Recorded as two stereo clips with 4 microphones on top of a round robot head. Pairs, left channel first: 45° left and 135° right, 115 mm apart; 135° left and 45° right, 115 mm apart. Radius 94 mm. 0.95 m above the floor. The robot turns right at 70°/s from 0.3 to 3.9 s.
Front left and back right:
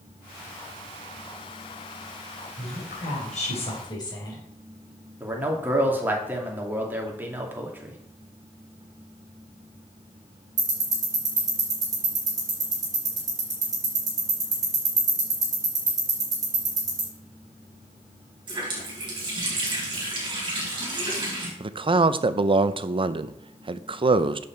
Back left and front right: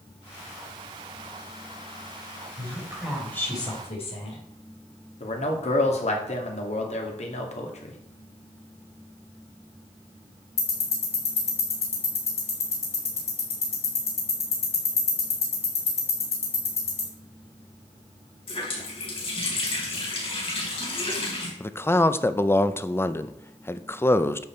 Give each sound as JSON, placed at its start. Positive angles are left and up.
{"t": 2.6, "sound": "a woman speaking", "azimuth_deg": 5, "distance_m": 4.0}
{"t": 5.2, "sound": "a man speaking", "azimuth_deg": 150, "distance_m": 2.5}
{"t": 10.6, "sound": "ticking", "azimuth_deg": 170, "distance_m": 4.0}
{"t": 18.5, "sound": "a running tap", "azimuth_deg": 175, "distance_m": 5.0}
{"t": 21.6, "sound": "a man speaking", "azimuth_deg": -160, "distance_m": 0.7}